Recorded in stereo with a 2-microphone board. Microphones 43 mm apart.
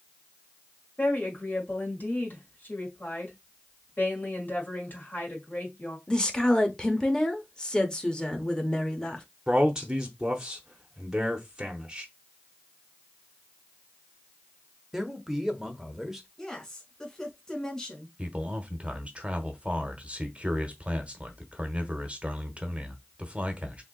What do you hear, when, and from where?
1.0 s a woman speaking: 50° left (ahead or behind), 1.7 m
6.1 s a woman speaking: 20° left (ahead or behind), 0.8 m
9.5 s a man speaking: 15° right (ahead or behind), 0.8 m
14.9 s a man speaking: 10° right (ahead or behind), 0.9 m
16.4 s a woman speaking: 20° left (ahead or behind), 1.7 m
18.2 s a man speaking: 30° right (ahead or behind), 0.9 m